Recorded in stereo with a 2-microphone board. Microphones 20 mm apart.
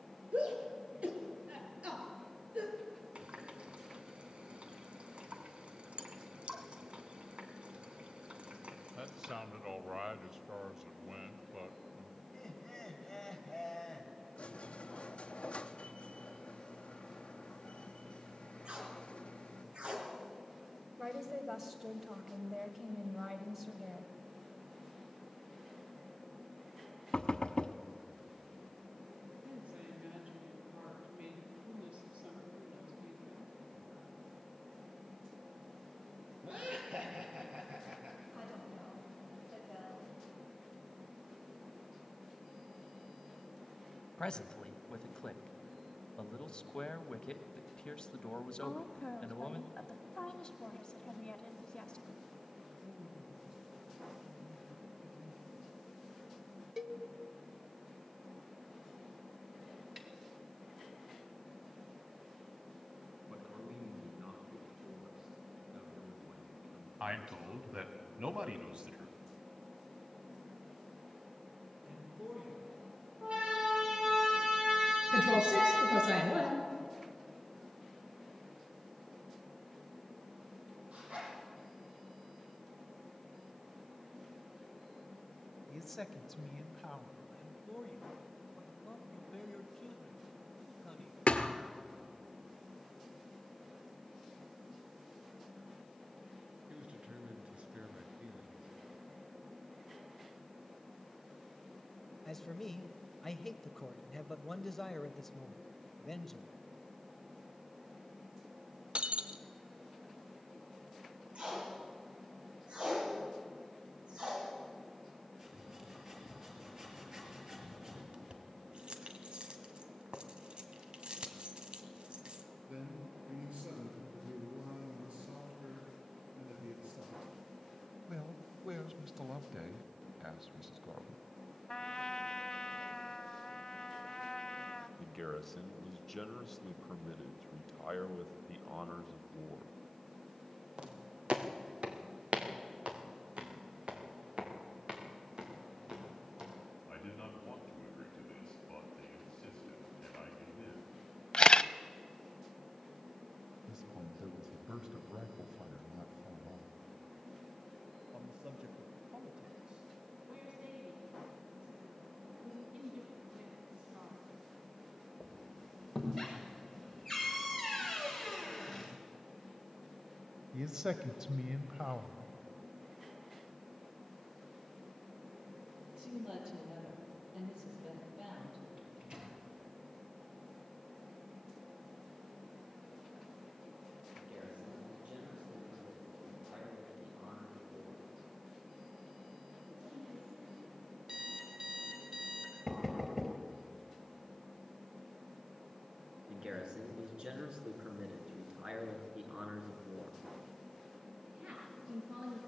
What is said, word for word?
That sounded all right as far as it went, but... Right as they thus stood talking, there came in riding Sir Gareth. Presently, with a click, a little square wicket that pierced the door was opened, and a woman of the finest water, said Henrietta enthusiastically. I am told that nobody knows the truth. Control six reports I am one. Be a second to me in power. I implore you. What love you bear your children. How do you? He was determined to spare my feelings. As for me, I hate the court and have but one desire at this moment. Vengeance. Then, being sudden, we were lying on the soft earth and at the other side. Well, where's Mister Loveday? Asked Missus Garland. The garrison was generously permitted to retire with the honors of war. I did not want to agree to this, but they insisted, and I gave in. At this point, there was a burst of rifle fire not far off. On the subject of politics. Where's Davy? Said Rebecca, with an indifferent glance at the stars. He is second to me in power. Two led to another, and Missus Bennet found. The garrison was generously permitted to retire with the honors of war. Davy said. The garrison was generously permitted to retire with the honors of war. Cats have been calling with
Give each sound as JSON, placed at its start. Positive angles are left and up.
{"t": 0.3, "sound": "a shout", "side_deg": -75, "distance_m": 5.0}
{"t": 3.1, "sound": "a running tap", "side_deg": -60, "distance_m": 1.7}
{"t": 8.9, "sound": "a man speaking", "side_deg": -25, "distance_m": 1.2}
{"t": 12.3, "sound": "laughter", "side_deg": 15, "distance_m": 1.7}
{"t": 14.4, "sound": "a squeak", "side_deg": 70, "distance_m": 1.0}
{"t": 18.6, "sound": "tape being pulled", "side_deg": -55, "distance_m": 4.0}
{"t": 21.0, "sound": "a woman speaking", "side_deg": -15, "distance_m": 1.7}
{"t": 27.1, "sound": "knocking", "side_deg": 50, "distance_m": 1.1}
{"t": 29.4, "sound": "a woman speaking", "side_deg": -75, "distance_m": 6.0}
{"t": 36.4, "sound": "laughter", "side_deg": -65, "distance_m": 6.0}
{"t": 38.3, "sound": "a woman speaking", "side_deg": -30, "distance_m": 8.5}
{"t": 44.2, "sound": "a man speaking", "side_deg": 45, "distance_m": 1.2}
{"t": 48.6, "sound": "a woman speaking", "side_deg": 40, "distance_m": 1.4}
{"t": 52.8, "sound": "a man speaking", "side_deg": -35, "distance_m": 4.5}
{"t": 56.8, "sound": "a cowbell", "side_deg": -15, "distance_m": 0.7}
{"t": 60.0, "sound": "a snare drum", "side_deg": -15, "distance_m": 2.5}
{"t": 63.3, "sound": "a man speaking", "side_deg": -30, "distance_m": 2.5}
{"t": 67.0, "sound": "a man speaking", "side_deg": -50, "distance_m": 1.8}
{"t": 71.8, "sound": "a man speaking", "side_deg": -40, "distance_m": 5.5}
{"t": 73.2, "sound": "a siren", "side_deg": -70, "distance_m": 6.5}
{"t": 75.1, "sound": "a woman speaking", "side_deg": -40, "distance_m": 5.0}
{"t": 80.9, "sound": "a zipper", "side_deg": -80, "distance_m": 8.0}
{"t": 85.7, "sound": "a man speaking", "side_deg": 5, "distance_m": 1.5}
{"t": 87.3, "sound": "a man speaking", "side_deg": 15, "distance_m": 1.4}
{"t": 91.3, "sound": "a thud", "side_deg": 60, "distance_m": 1.7}
{"t": 96.7, "sound": "a man speaking", "side_deg": -60, "distance_m": 3.5}
{"t": 102.2, "sound": "a man speaking", "side_deg": 15, "distance_m": 1.0}
{"t": 109.0, "sound": "breaking glass", "side_deg": -60, "distance_m": 1.1}
{"t": 111.3, "sound": "tape being pulled", "side_deg": -50, "distance_m": 9.5}
{"t": 115.4, "sound": "sawing", "side_deg": -30, "distance_m": 6.5}
{"t": 118.1, "sound": "keys jangling", "side_deg": -55, "distance_m": 1.6}
{"t": 122.7, "sound": "a man speaking", "side_deg": -70, "distance_m": 6.5}
{"t": 128.1, "sound": "a man speaking", "side_deg": -20, "distance_m": 1.2}
{"t": 131.7, "sound": "a trumpet", "side_deg": 30, "distance_m": 0.8}
{"t": 135.0, "sound": "a man speaking", "side_deg": 10, "distance_m": 1.0}
{"t": 140.8, "sound": "footsteps", "side_deg": -55, "distance_m": 3.0}
{"t": 146.9, "sound": "a man speaking", "side_deg": 30, "distance_m": 2.0}
{"t": 151.3, "sound": "a camera shutter", "side_deg": 50, "distance_m": 0.5}
{"t": 153.7, "sound": "a man speaking", "side_deg": -30, "distance_m": 1.5}
{"t": 158.1, "sound": "a man speaking", "side_deg": -50, "distance_m": 1.4}
{"t": 160.3, "sound": "a woman speaking", "side_deg": -60, "distance_m": 2.5}
{"t": 165.2, "sound": "a squeak", "side_deg": -5, "distance_m": 7.0}
{"t": 170.5, "sound": "a man speaking", "side_deg": -30, "distance_m": 1.0}
{"t": 175.9, "sound": "a woman speaking", "side_deg": -45, "distance_m": 9.0}
{"t": 178.8, "sound": "a microwave", "side_deg": -45, "distance_m": 4.5}
{"t": 184.2, "sound": "a man speaking", "side_deg": -75, "distance_m": 7.5}
{"t": 189.7, "sound": "a woman speaking", "side_deg": -80, "distance_m": 7.0}
{"t": 191.1, "sound": "an alarm clock", "side_deg": -30, "distance_m": 5.0}
{"t": 192.7, "sound": "knocking", "side_deg": -5, "distance_m": 3.5}
{"t": 196.3, "sound": "a man speaking", "side_deg": -45, "distance_m": 4.0}
{"t": 201.3, "sound": "a woman speaking", "side_deg": -75, "distance_m": 4.0}